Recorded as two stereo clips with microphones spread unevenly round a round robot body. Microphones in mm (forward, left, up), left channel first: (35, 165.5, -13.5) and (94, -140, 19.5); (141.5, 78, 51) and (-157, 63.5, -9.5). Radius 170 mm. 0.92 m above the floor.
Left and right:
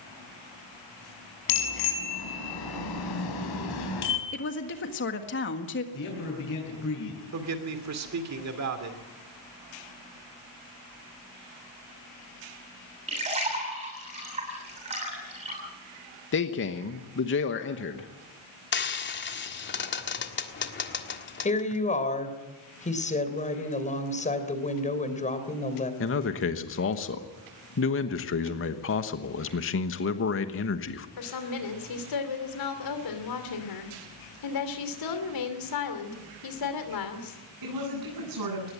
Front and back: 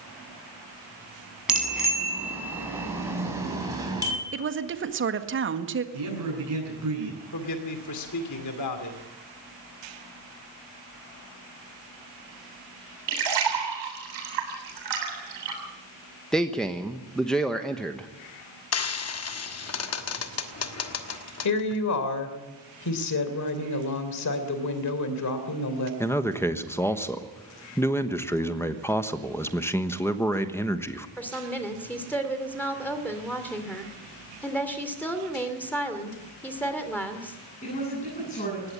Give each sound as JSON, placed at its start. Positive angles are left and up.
{"t": 1.5, "sound": "a bicycle bell", "azimuth_deg": 95, "distance_m": 6.0}
{"t": 4.3, "sound": "a woman speaking", "azimuth_deg": 150, "distance_m": 1.5}
{"t": 5.9, "sound": "a man speaking", "azimuth_deg": 160, "distance_m": 8.0}
{"t": 7.3, "sound": "a man speaking", "azimuth_deg": -40, "distance_m": 2.5}
{"t": 13.1, "sound": "a splash", "azimuth_deg": -150, "distance_m": 7.5}
{"t": 16.3, "sound": "a man speaking", "azimuth_deg": 105, "distance_m": 1.0}
{"t": 18.7, "sound": "frying", "azimuth_deg": 45, "distance_m": 1.6}
{"t": 21.4, "sound": "a woman speaking", "azimuth_deg": 35, "distance_m": 3.0}
{"t": 26.0, "sound": "a man speaking", "azimuth_deg": 95, "distance_m": 1.2}
{"t": 31.2, "sound": "a woman speaking", "azimuth_deg": 90, "distance_m": 2.5}
{"t": 37.6, "sound": "a woman speaking", "azimuth_deg": -65, "distance_m": 10.0}